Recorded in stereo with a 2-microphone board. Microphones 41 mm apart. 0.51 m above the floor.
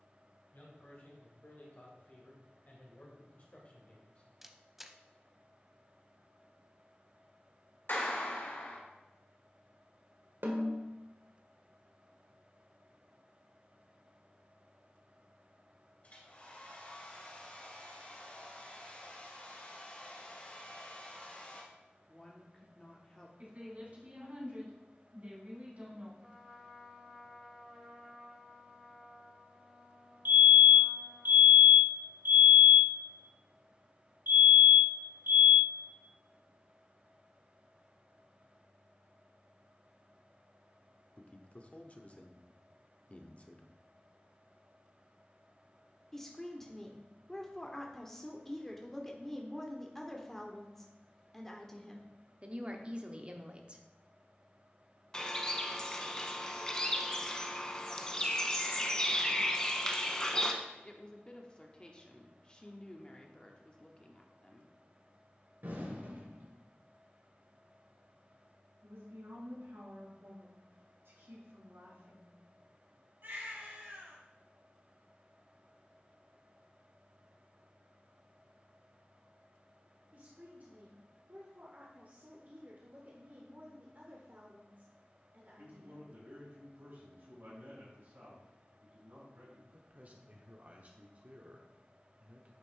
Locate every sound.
0.5 s a man speaking: 60° left (ahead or behind), 3.5 m; by 4.3 s 30° left (ahead or behind), 2 m
4.4 s a camera shutter: 5° right (ahead or behind), 0.6 m
7.9 s a clap: 60° left (ahead or behind), 3 m
10.4 s a snare drum: 60° right (ahead or behind), 1.5 m
16.0 s a hair dryer: 40° left (ahead or behind), 2.5 m
22.1 s a woman speaking: 20° left (ahead or behind), 1.0 m
23.4 s a woman speaking: 35° right (ahead or behind), 3.5 m
26.2 s a trumpet: centre (ahead or behind), 3.5 m
30.2 s a fire alarm: 50° right (ahead or behind), 3 m
41.2 s a man speaking: 35° left (ahead or behind), 0.8 m
46.1 s a woman speaking: 10° left (ahead or behind), 1.1 m
52.4 s a woman speaking: 30° right (ahead or behind), 1.0 m
55.1 s a bird: 20° left (ahead or behind), 1.0 m
60.9 s a woman speaking: 25° left (ahead or behind), 0.9 m
65.6 s an explosion: 60° right (ahead or behind), 3 m
68.8 s a woman speaking: 75° right (ahead or behind), 4 m
73.2 s a baby crying: 55° right (ahead or behind), 2.5 m
80.1 s a woman speaking: 45° right (ahead or behind), 1.3 m
85.6 s a man speaking: 60° right (ahead or behind), 4.5 m
89.7 s a man speaking: 40° right (ahead or behind), 0.9 m